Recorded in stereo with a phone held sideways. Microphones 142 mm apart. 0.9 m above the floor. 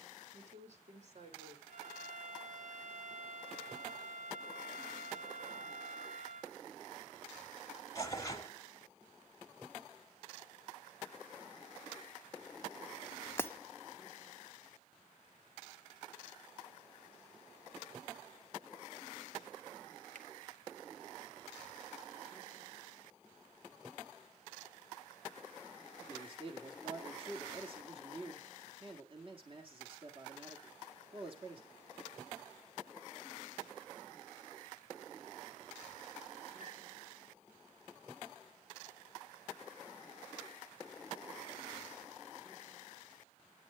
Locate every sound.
0.3 s a woman speaking: 55° right (ahead or behind), 3 m
1.7 s a violin: 70° right (ahead or behind), 5.5 m
8.0 s tearing paper: 25° left (ahead or behind), 1.3 m
13.4 s breaking glass: 15° left (ahead or behind), 0.5 m
20.1 s a finger snap: 60° right (ahead or behind), 1.1 m
26.0 s a man speaking: 40° right (ahead or behind), 1.8 m
36.6 s tapping: 65° right (ahead or behind), 10 m